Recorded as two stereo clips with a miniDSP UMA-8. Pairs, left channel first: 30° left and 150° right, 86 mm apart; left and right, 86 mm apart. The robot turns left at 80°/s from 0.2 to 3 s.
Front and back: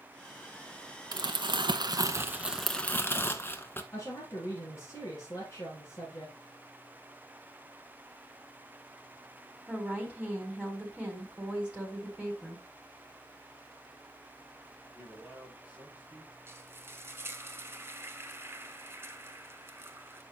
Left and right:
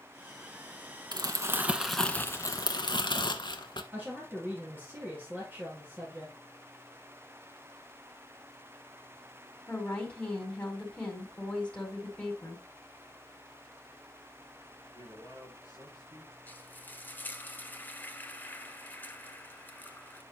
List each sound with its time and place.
1.1 s crumpling: 115° right, 0.9 m; by 3.8 s 90° left, 0.9 m
3.9 s a woman speaking: 25° right, 3.5 m
9.7 s a woman speaking: 150° left, 1.7 m
14.9 s a man speaking: 75° right, 6 m
16.5 s frying: 150° left, 1.2 m